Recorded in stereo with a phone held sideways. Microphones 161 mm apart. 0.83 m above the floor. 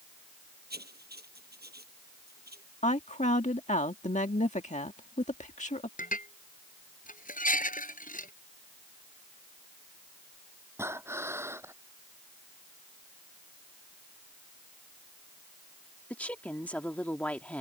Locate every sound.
0.7 s writing: 80° right
2.8 s a woman speaking: 50° left (ahead or behind)
6.0 s dishes clattering: 55° left (ahead or behind)
10.8 s breathing: 15° right (ahead or behind)
16.1 s a woman speaking: 10° left (ahead or behind)